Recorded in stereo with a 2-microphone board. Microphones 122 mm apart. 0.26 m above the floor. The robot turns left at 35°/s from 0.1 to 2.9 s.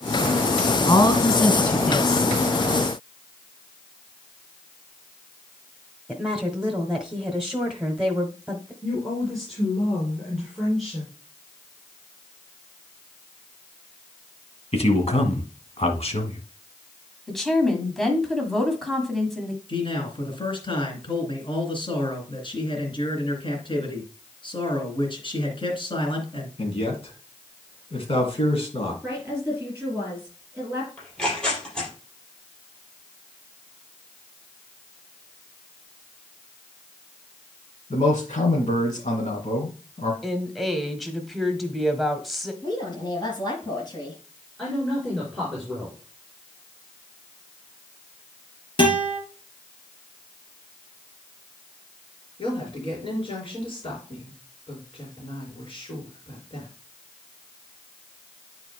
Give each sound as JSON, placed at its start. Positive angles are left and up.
{"t": 0.8, "sound": "a woman speaking", "azimuth_deg": 55, "distance_m": 1.7}
{"t": 6.1, "sound": "a woman speaking", "side_deg": -5, "distance_m": 1.3}
{"t": 8.8, "sound": "a woman speaking", "side_deg": 0, "distance_m": 3.5}
{"t": 14.7, "sound": "a man speaking", "side_deg": 55, "distance_m": 1.7}
{"t": 17.3, "sound": "a woman speaking", "side_deg": 5, "distance_m": 1.6}
{"t": 19.7, "sound": "a man speaking", "side_deg": 40, "distance_m": 2.5}
{"t": 26.6, "sound": "a man speaking", "side_deg": 45, "distance_m": 2.5}
{"t": 29.0, "sound": "a woman speaking", "side_deg": -15, "distance_m": 5.5}
{"t": 31.0, "sound": "tearing paper", "side_deg": 5, "distance_m": 4.5}
{"t": 37.9, "sound": "a man speaking", "side_deg": 65, "distance_m": 2.5}
{"t": 40.2, "sound": "a woman speaking", "side_deg": 0, "distance_m": 1.4}
{"t": 42.6, "sound": "a woman speaking", "side_deg": 30, "distance_m": 4.5}
{"t": 44.6, "sound": "a man speaking", "side_deg": 5, "distance_m": 4.5}
{"t": 48.8, "sound": "a guitar", "side_deg": 40, "distance_m": 2.5}
{"t": 52.4, "sound": "a woman speaking", "side_deg": 35, "distance_m": 4.0}